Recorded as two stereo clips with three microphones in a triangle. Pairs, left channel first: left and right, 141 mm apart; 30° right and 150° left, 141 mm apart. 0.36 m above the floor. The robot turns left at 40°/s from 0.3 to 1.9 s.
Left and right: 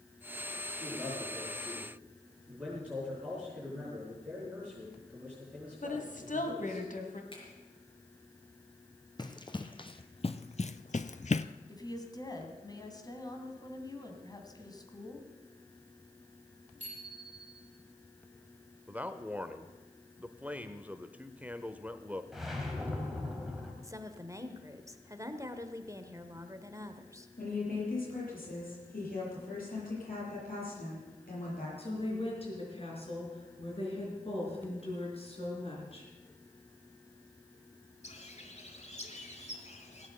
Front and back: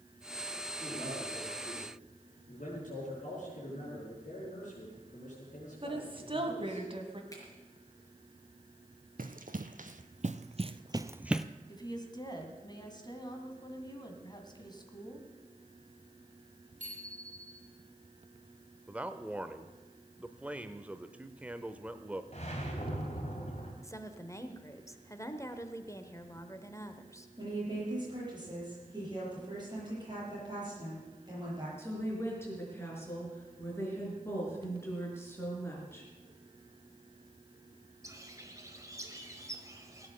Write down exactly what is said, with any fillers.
When he told her all she could remember the very nursery from which the famous. But it still made it different. If he is dead, may I stay on with one of you and perhaps get a school? Without warning, the flames of the two candles went low. Some of the main groups have undoubtedly been here longer than others. When he had made these purchases, he hailed the first empty cab that passed him and went back. So they went to the castle where they had both endured so much.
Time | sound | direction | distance
0.8 | a man speaking | 35° left | 5.5 m
5.8 | a woman speaking | 105° left | 2 m
7.3 | a finger snap | 35° left | 5.5 m
9.2 | running footsteps | 150° left | 1.2 m
11.7 | a woman speaking | 30° left | 2.5 m
16.8 | a bicycle bell | 120° left | 9 m
18.9 | a man speaking | 150° right | 0.8 m
22.3 | a whoosh | 5° right | 2.5 m
23.8 | a woman speaking | 60° right | 1.1 m
27.4 | a woman speaking | 90° left | 9 m
31.8 | a woman speaking | 45° left | 5 m
38.0 | a bird | 90° left | 1.7 m